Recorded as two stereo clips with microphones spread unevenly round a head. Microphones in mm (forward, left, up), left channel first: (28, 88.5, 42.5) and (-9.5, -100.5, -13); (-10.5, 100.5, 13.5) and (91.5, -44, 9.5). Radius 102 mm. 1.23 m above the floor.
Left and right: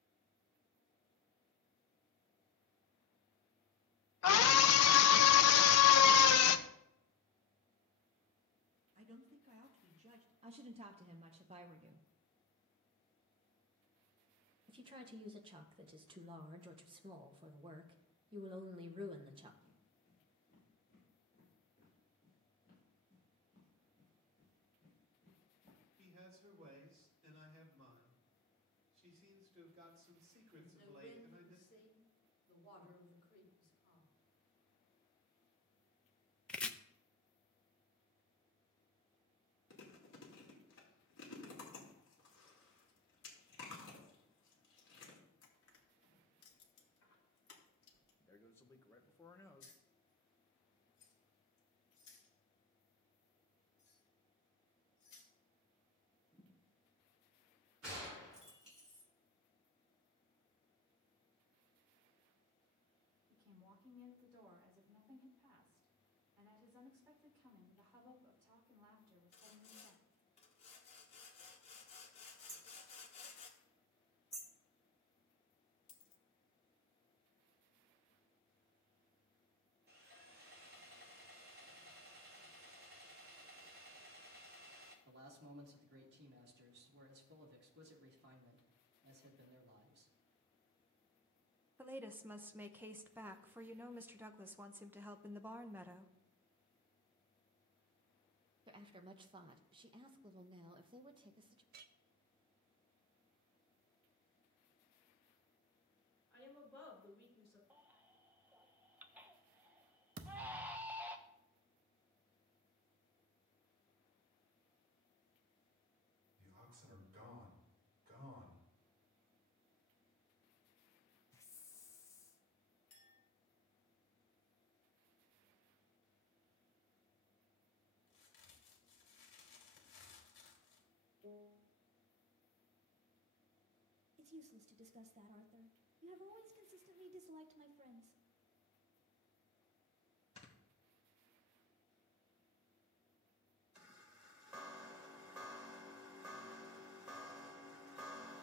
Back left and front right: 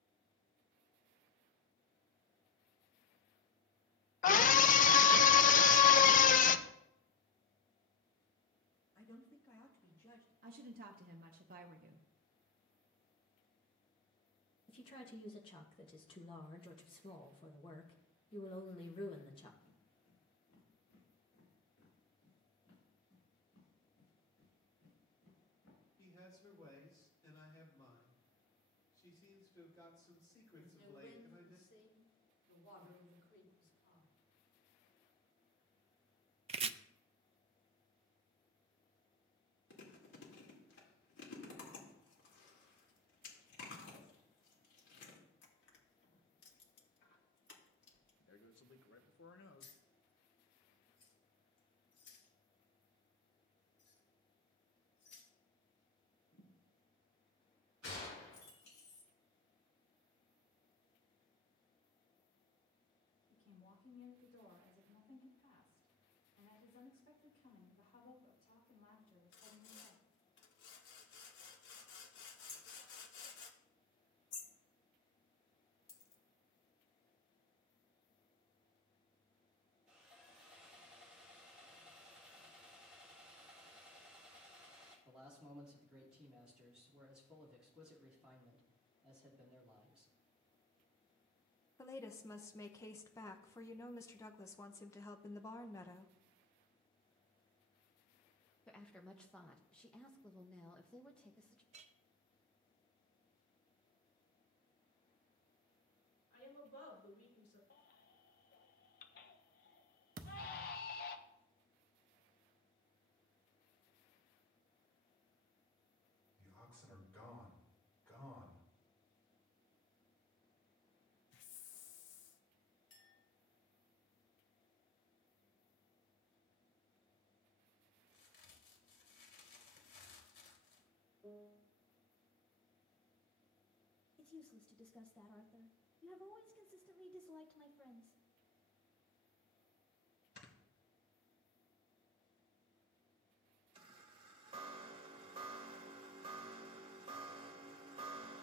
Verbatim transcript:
I don't think I ought to be judged. I shouldn't talk to him much if I were you. If you try to use a chuck that is too large or too small for the work, you will only ruin the chuck. He has her ways, and I have mine. She seems to have got some secrets of late, and I just... The sea, the water in the creek is calm. There goes the leak right before our nose. He came walking in at the door as if nothing had passed, and at his unexpected coming, the hubbub of talk and laughter was suddenly set. The last moments of the great tea masters were as full of exquisite refinement as had been their lives. Philetus must make haste back, for you know Mister Douglas wants him to help in the barn meadow. But after much thought, she asked little Nell if they would take us to... I am above the weakness of... The oxen are gone, gone. It's useless to discuss that, Arthur. You have always consistently disliked my friends.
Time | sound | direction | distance
4.2 | a scream | 85° left | 0.8 m
8.9 | a man speaking | 155° right | 1.9 m
10.4 | a woman speaking | 70° right | 0.6 m
14.7 | a woman speaking | 165° right | 1.2 m
19.6 | footsteps | 125° left | 5.5 m
26.0 | a man speaking | 160° right | 4 m
30.6 | a man speaking | 130° left | 3.5 m
36.5 | chopping | straight ahead | 0.5 m
39.7 | chewing | 115° left | 3 m
45.4 | crushing | 110° left | 2 m
48.2 | a man speaking | 160° left | 0.9 m
49.6 | keys jangling | 110° left | 3.5 m
56.3 | a thud | 150° left | 4 m
57.8 | a gunshot | 170° left | 3.5 m
63.3 | a woman speaking | straight behind | 4 m
69.3 | sawing | 125° left | 1.3 m
72.5 | hammering | 170° left | 1.1 m
75.9 | a dropped coin | 60° left | 1.6 m
79.9 | sawing | 140° right | 2 m
85.0 | a man speaking | 140° right | 2 m
91.8 | a woman speaking | 160° right | 0.6 m
98.7 | a woman speaking | 150° right | 0.8 m
101.7 | a clink | 70° right | 0.5 m
106.3 | a woman speaking | 165° left | 4.5 m
107.7 | a baby crying | 175° left | 0.6 m
110.2 | a thud | 55° right | 0.6 m
116.4 | a man speaking | 150° right | 5.5 m
121.3 | a hiss | 145° left | 0.6 m
122.9 | a clink | 125° left | 6 m
128.1 | a crack | 100° left | 2.5 m
131.2 | a piano | 145° right | 0.8 m
134.2 | a woman speaking | 150° right | 0.9 m
140.4 | snoring | 120° left | 1.7 m
143.8 | a chime | straight ahead | 1.3 m